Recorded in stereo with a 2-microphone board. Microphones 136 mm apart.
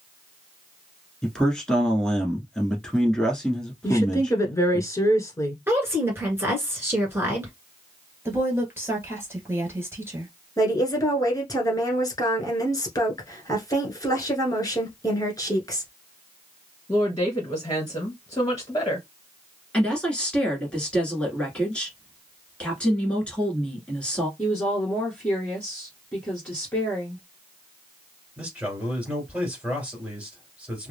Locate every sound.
1.2 s a man speaking: 5° left (ahead or behind), 1.2 m
3.8 s a woman speaking: 25° left (ahead or behind), 1.1 m
5.7 s a woman speaking: 20° right (ahead or behind), 1.5 m
8.2 s a woman speaking: 20° right (ahead or behind), 1.7 m
10.6 s a woman speaking: 25° left (ahead or behind), 1.2 m
16.9 s a woman speaking: 30° left (ahead or behind), 1.3 m
19.7 s a woman speaking: 10° left (ahead or behind), 1.6 m
24.4 s a woman speaking: 10° left (ahead or behind), 1.3 m
28.4 s a man speaking: 10° right (ahead or behind), 2 m